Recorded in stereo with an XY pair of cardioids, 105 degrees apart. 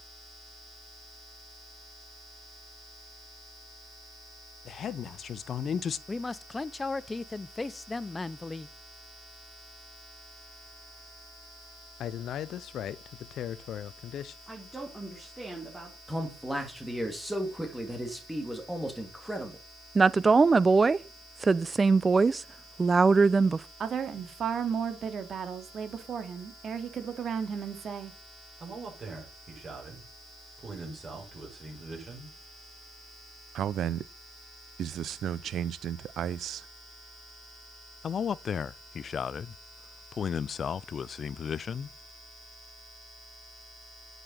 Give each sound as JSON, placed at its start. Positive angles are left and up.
{"t": 4.7, "sound": "a woman speaking", "azimuth_deg": 55, "distance_m": 1.5}
{"t": 6.1, "sound": "a man speaking", "azimuth_deg": 20, "distance_m": 0.9}
{"t": 12.0, "sound": "a man speaking", "azimuth_deg": 65, "distance_m": 0.8}
{"t": 14.5, "sound": "a woman speaking", "azimuth_deg": -10, "distance_m": 4.5}
{"t": 16.1, "sound": "a man speaking", "azimuth_deg": -5, "distance_m": 3.0}
{"t": 19.9, "sound": "a woman speaking", "azimuth_deg": -25, "distance_m": 0.7}
{"t": 23.8, "sound": "a woman speaking", "azimuth_deg": -50, "distance_m": 3.0}
{"t": 28.6, "sound": "a man speaking", "azimuth_deg": -35, "distance_m": 6.5}
{"t": 33.5, "sound": "a man speaking", "azimuth_deg": -60, "distance_m": 0.5}
{"t": 38.0, "sound": "a man speaking", "azimuth_deg": 45, "distance_m": 0.5}